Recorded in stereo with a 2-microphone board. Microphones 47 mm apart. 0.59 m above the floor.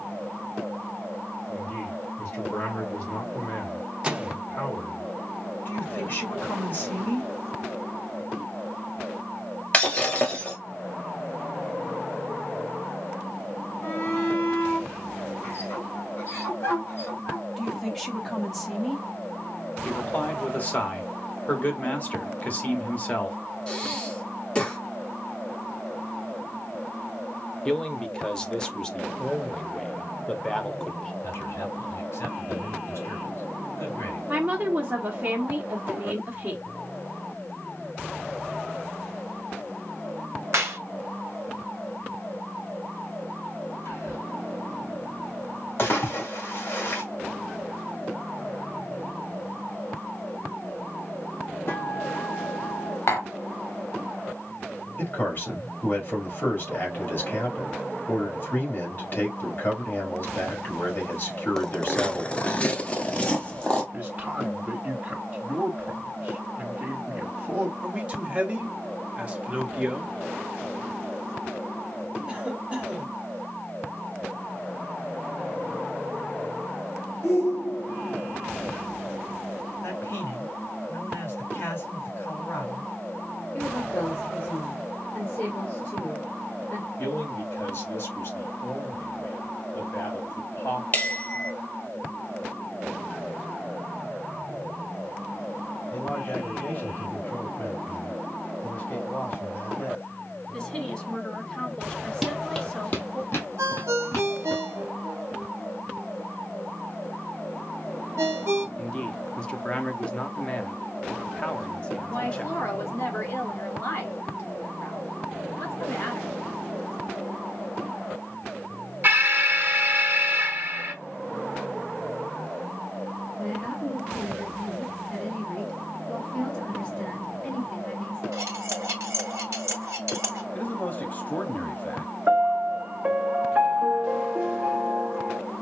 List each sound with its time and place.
1.5 s a man speaking: 50° left (ahead or behind), 1.8 m
4.0 s a microwave: 20° right (ahead or behind), 0.5 m
5.7 s a woman speaking: 40° left (ahead or behind), 2.5 m
9.7 s breaking glass: 30° left (ahead or behind), 1.7 m
13.8 s a shout: 55° left (ahead or behind), 3 m
17.6 s a woman speaking: centre (ahead or behind), 0.9 m
19.9 s a man speaking: 30° left (ahead or behind), 1.1 m
23.7 s breathing: 20° left (ahead or behind), 1.0 m
27.6 s a man speaking: 15° left (ahead or behind), 0.6 m
31.2 s a man speaking: 55° left (ahead or behind), 4 m
34.3 s a woman speaking: 40° right (ahead or behind), 1.2 m
40.5 s a clap: 70° right (ahead or behind), 1.0 m
43.9 s whispering: 60° left (ahead or behind), 3.5 m
45.8 s a splash: 50° left (ahead or behind), 1.6 m
51.7 s a guitar: 65° left (ahead or behind), 3.5 m
53.1 s tapping: 60° left (ahead or behind), 1.3 m
55.0 s a man speaking: 40° left (ahead or behind), 1.7 m
61.6 s footsteps: 10° left (ahead or behind), 0.6 m; by 63.8 s 20° left (ahead or behind), 1.2 m
63.9 s a man speaking: 30° right (ahead or behind), 1.5 m
67.8 s a man speaking: 25° right (ahead or behind), 1.0 m
72.3 s a cough: 25° right (ahead or behind), 1.4 m
77.2 s a shout: 65° left (ahead or behind), 2.5 m
79.8 s a man speaking: 50° left (ahead or behind), 3 m
83.5 s a woman speaking: 40° left (ahead or behind), 1.9 m
87.0 s a man speaking: 55° left (ahead or behind), 3.5 m
90.9 s a bell: 35° left (ahead or behind), 1.8 m
95.9 s a man speaking: 35° left (ahead or behind), 2.5 m
100.5 s a woman speaking: 15° left (ahead or behind), 1.8 m
102.2 s running footsteps: centre (ahead or behind), 1.2 m; by 104.6 s 70° left (ahead or behind), 2.5 m
103.6 s a ringtone: 65° right (ahead or behind), 0.7 m
108.8 s a man speaking: 20° left (ahead or behind), 0.7 m
112.1 s a woman speaking: 55° left (ahead or behind), 1.8 m
119.0 s an alarm: 45° right (ahead or behind), 0.6 m
123.4 s a woman speaking: 15° left (ahead or behind), 1.5 m
128.3 s cutlery clinking: 75° right (ahead or behind), 0.9 m
130.5 s a man speaking: 35° left (ahead or behind), 0.7 m
132.3 s a piano: 35° right (ahead or behind), 1.3 m